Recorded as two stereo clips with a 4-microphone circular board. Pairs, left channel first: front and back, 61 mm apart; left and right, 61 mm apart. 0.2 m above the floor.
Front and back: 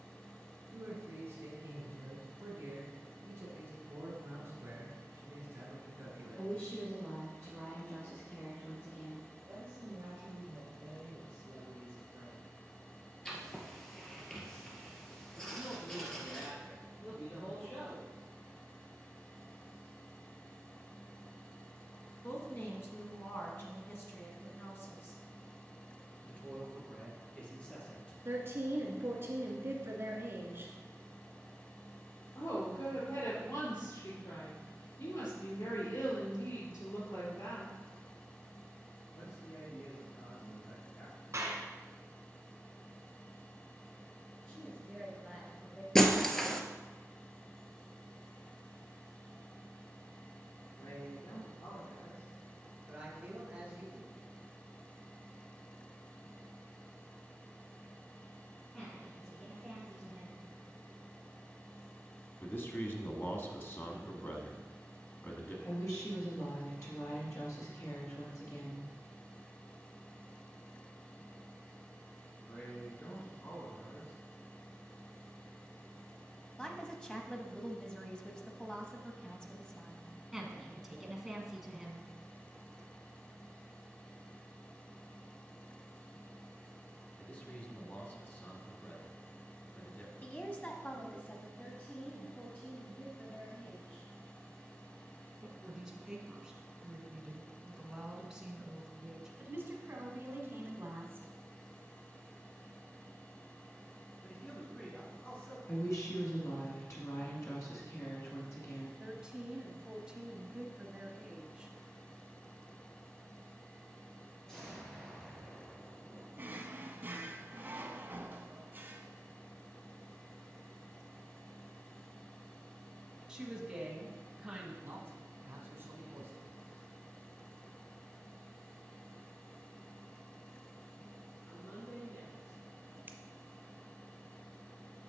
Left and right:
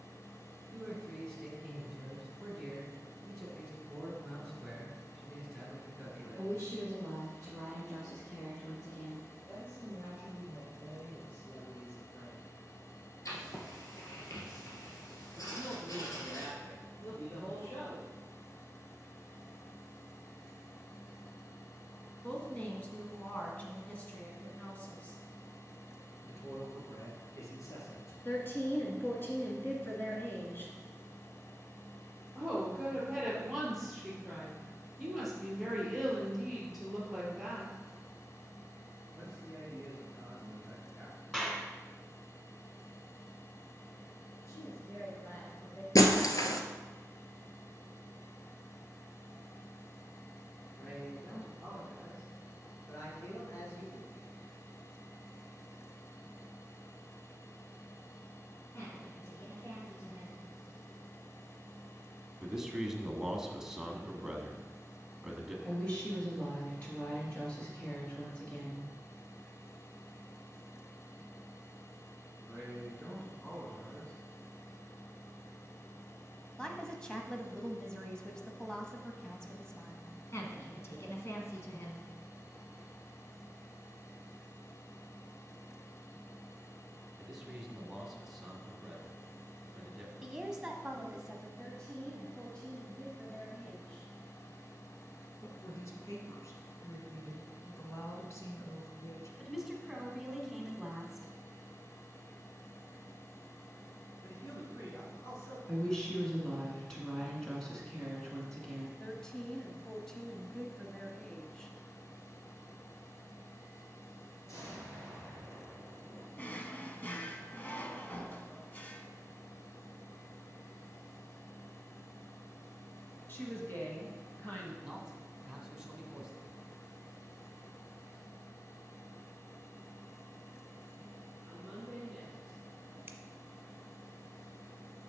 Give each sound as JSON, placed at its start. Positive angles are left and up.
{"t": 0.7, "sound": "a man speaking", "azimuth_deg": 170, "distance_m": 1.7}
{"t": 6.4, "sound": "a woman speaking", "azimuth_deg": 45, "distance_m": 4.0}
{"t": 9.5, "sound": "a woman speaking", "azimuth_deg": 130, "distance_m": 3.0}
{"t": 13.2, "sound": "writing", "azimuth_deg": 80, "distance_m": 2.0}
{"t": 15.5, "sound": "a man speaking", "azimuth_deg": 55, "distance_m": 4.0}
{"t": 22.2, "sound": "a woman speaking", "azimuth_deg": 35, "distance_m": 2.0}
{"t": 26.2, "sound": "a man speaking", "azimuth_deg": 70, "distance_m": 3.0}
{"t": 28.2, "sound": "a woman speaking", "azimuth_deg": 135, "distance_m": 2.0}
{"t": 32.4, "sound": "a woman speaking", "azimuth_deg": -5, "distance_m": 3.5}
{"t": 39.1, "sound": "a man speaking", "azimuth_deg": 5, "distance_m": 4.0}
{"t": 41.3, "sound": "a clap", "azimuth_deg": 170, "distance_m": 2.0}
{"t": 44.5, "sound": "a woman speaking", "azimuth_deg": 70, "distance_m": 3.0}
{"t": 46.0, "sound": "breaking glass", "azimuth_deg": 85, "distance_m": 0.9}
{"t": 50.8, "sound": "a man speaking", "azimuth_deg": 0, "distance_m": 3.0}
{"t": 52.9, "sound": "a man speaking", "azimuth_deg": 105, "distance_m": 3.5}
{"t": 58.7, "sound": "a woman speaking", "azimuth_deg": 85, "distance_m": 3.0}
{"t": 62.4, "sound": "a man speaking", "azimuth_deg": -10, "distance_m": 1.2}
{"t": 65.7, "sound": "a woman speaking", "azimuth_deg": 20, "distance_m": 3.5}
{"t": 72.5, "sound": "a man speaking", "azimuth_deg": 30, "distance_m": 2.0}
{"t": 76.6, "sound": "a woman speaking", "azimuth_deg": 45, "distance_m": 1.0}
{"t": 80.3, "sound": "a woman speaking", "azimuth_deg": 95, "distance_m": 1.4}
{"t": 87.2, "sound": "a man speaking", "azimuth_deg": -10, "distance_m": 1.7}
{"t": 90.2, "sound": "a woman speaking", "azimuth_deg": -25, "distance_m": 1.2}
{"t": 91.6, "sound": "a woman speaking", "azimuth_deg": 30, "distance_m": 1.7}
{"t": 95.4, "sound": "a woman speaking", "azimuth_deg": 105, "distance_m": 1.7}
{"t": 99.4, "sound": "a woman speaking", "azimuth_deg": -170, "distance_m": 1.4}
{"t": 104.2, "sound": "a man speaking", "azimuth_deg": 65, "distance_m": 2.5}
{"t": 105.7, "sound": "a woman speaking", "azimuth_deg": 15, "distance_m": 1.9}
{"t": 109.0, "sound": "a woman speaking", "azimuth_deg": 145, "distance_m": 1.0}
{"t": 114.5, "sound": "an explosion", "azimuth_deg": 80, "distance_m": 3.0}
{"t": 116.4, "sound": "a drawer", "azimuth_deg": 140, "distance_m": 0.7}
{"t": 123.3, "sound": "a woman speaking", "azimuth_deg": 110, "distance_m": 1.2}
{"t": 124.8, "sound": "a man speaking", "azimuth_deg": -175, "distance_m": 2.0}
{"t": 131.5, "sound": "a woman speaking", "azimuth_deg": -15, "distance_m": 2.0}
{"t": 133.1, "sound": "scissors", "azimuth_deg": -135, "distance_m": 1.0}